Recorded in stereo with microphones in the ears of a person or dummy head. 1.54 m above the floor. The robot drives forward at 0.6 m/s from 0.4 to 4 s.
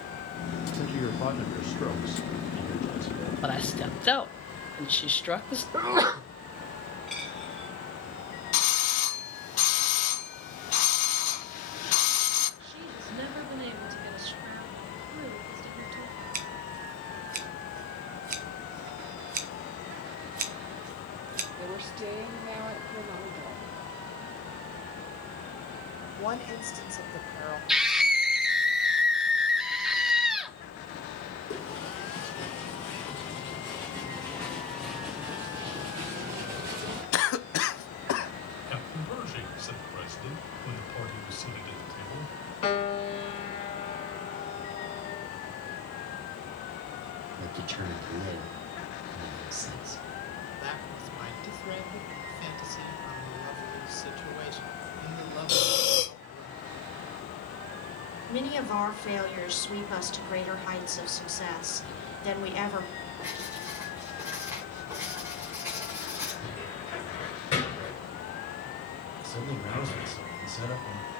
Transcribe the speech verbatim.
Said you were fond of your strokes. But I stepped out, and she struck the... One instance of the peril. Captain Berger, said the president when the party was seated at the table. Like you turn it red. That makes sense. That was my dithyrambic fantasy on the lovely situation. In the lovely... Many of our failures sweep us to greater heights of success than we ever... Suddenly roused myself and sat up and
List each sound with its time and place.
0.7 s a man speaking: 40° left (ahead or behind), 0.7 m; by 3.3 s 15° left (ahead or behind), 2 m
3.4 s a man speaking: 5° left (ahead or behind), 1.1 m
5.7 s a sneeze: 15° right (ahead or behind), 0.6 m
7.1 s a dropped coin: centre (ahead or behind), 2 m
8.5 s a doorbell: 45° left (ahead or behind), 1.2 m
12.6 s a woman speaking: 65° right (ahead or behind), 1.4 m
16.3 s scissors: 40° right (ahead or behind), 0.8 m
21.6 s a woman speaking: 25° right (ahead or behind), 1.0 m
26.2 s a woman speaking: 45° left (ahead or behind), 1.0 m
27.7 s a scream: centre (ahead or behind), 0.9 m
31.5 s footsteps: 35° left (ahead or behind), 4 m; by 37.0 s 45° right (ahead or behind), 2 m
37.1 s a cough: 70° left (ahead or behind), 1.0 m
38.7 s a man speaking: 75° left (ahead or behind), 3 m
42.6 s a piano: 30° left (ahead or behind), 0.6 m
47.4 s a man speaking: 45° right (ahead or behind), 2.5 m
50.6 s a man speaking: 85° left, 1.9 m
55.5 s breathing: 55° left (ahead or behind), 1.3 m
58.3 s a woman speaking: 70° left (ahead or behind), 2.5 m
61.8 s crumpling: 30° left (ahead or behind), 2 m
63.2 s writing: 10° right (ahead or behind), 5 m
66.4 s a cupboard door: 30° left (ahead or behind), 3.5 m
69.2 s a man speaking: 40° left (ahead or behind), 5 m